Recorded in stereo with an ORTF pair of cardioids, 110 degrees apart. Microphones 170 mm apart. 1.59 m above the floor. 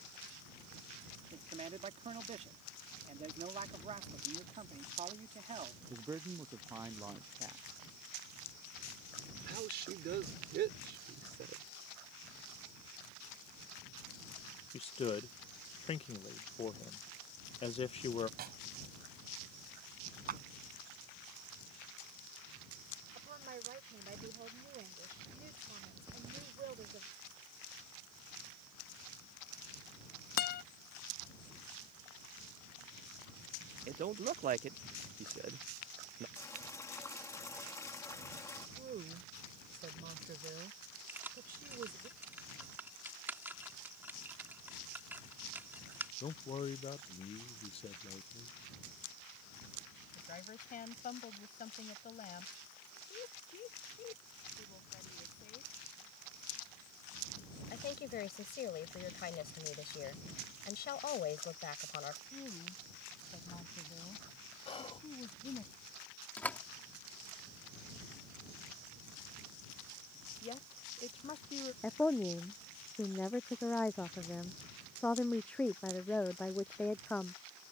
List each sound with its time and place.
1.3 s a man speaking: 40° right
5.9 s a man speaking: 15° right
9.5 s a woman speaking: 70° right
14.7 s a man speaking: 35° left
18.4 s a snare drum: 60° right
20.3 s a clap: 55° right
23.1 s a woman speaking: 55° right
26.1 s running footsteps: 25° right
30.4 s a guitar: 60° left
33.9 s a man speaking: 50° right
36.4 s boiling: 15° left
38.8 s a woman speaking: 55° right
41.1 s keys jangling: 10° right
46.2 s a man speaking: 35° left
50.1 s a woman speaking: 50° left
53.0 s a woman speaking: 65° left
57.7 s a woman speaking: 60° left
62.3 s a woman speaking: 30° left
64.7 s whispering: 30° left
66.4 s a door slam: 10° left
70.4 s a woman speaking: 30° left
71.8 s a woman speaking: 10° left